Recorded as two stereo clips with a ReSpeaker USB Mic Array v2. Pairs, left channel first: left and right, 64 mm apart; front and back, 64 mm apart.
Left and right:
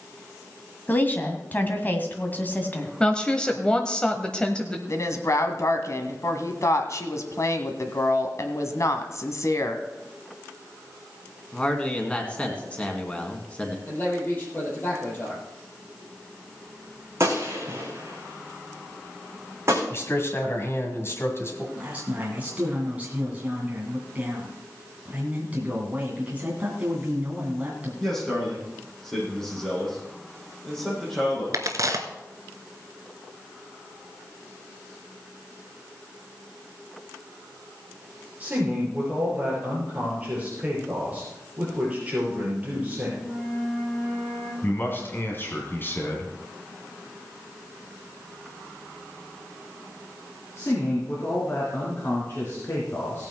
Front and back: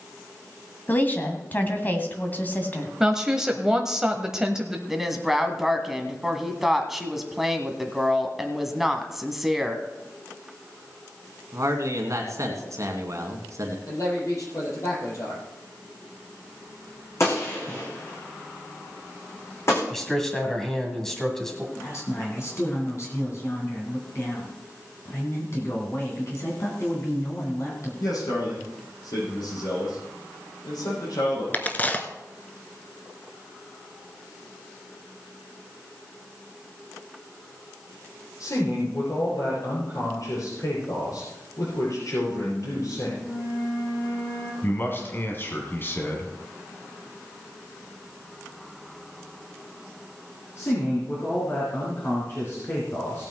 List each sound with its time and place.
0.9 s a woman speaking: 45° left, 1.9 m
3.0 s a woman speaking: 125° left, 0.9 m
4.9 s a woman speaking: 95° left, 1.5 m
11.5 s a man speaking: 155° left, 2.5 m
13.9 s a man speaking: 30° left, 6 m
17.2 s a gunshot: 45° right, 4.5 m
19.9 s a man speaking: 80° left, 2 m
21.8 s a man speaking: 30° right, 2.5 m
28.0 s a man speaking: 5° left, 7.5 m
31.5 s a crack: 65° right, 1.2 m
38.4 s a man speaking: 25° right, 6 m
43.2 s a flute: 5° right, 5.5 m
44.6 s a man speaking: 45° left, 2.5 m
50.6 s a man speaking: 45° left, 3.5 m